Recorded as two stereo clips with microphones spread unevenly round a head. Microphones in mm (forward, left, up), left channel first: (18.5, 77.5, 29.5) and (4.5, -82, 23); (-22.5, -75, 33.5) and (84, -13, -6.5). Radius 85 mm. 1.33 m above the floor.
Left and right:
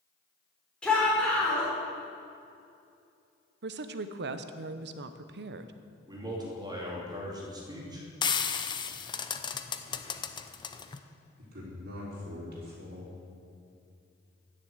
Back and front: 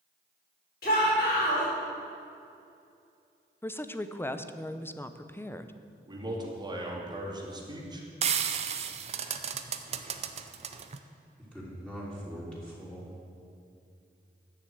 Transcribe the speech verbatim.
For such a request, Mary was not prepared. We multiply our cars of speech. He could not afford to fall.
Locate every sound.
0.8 s a shout: 170° left, 4 m
3.6 s a woman speaking: 75° right, 0.6 m
6.1 s a man speaking: 25° right, 2.5 m
8.2 s frying: 20° left, 0.7 m
11.4 s a man speaking: 65° right, 4 m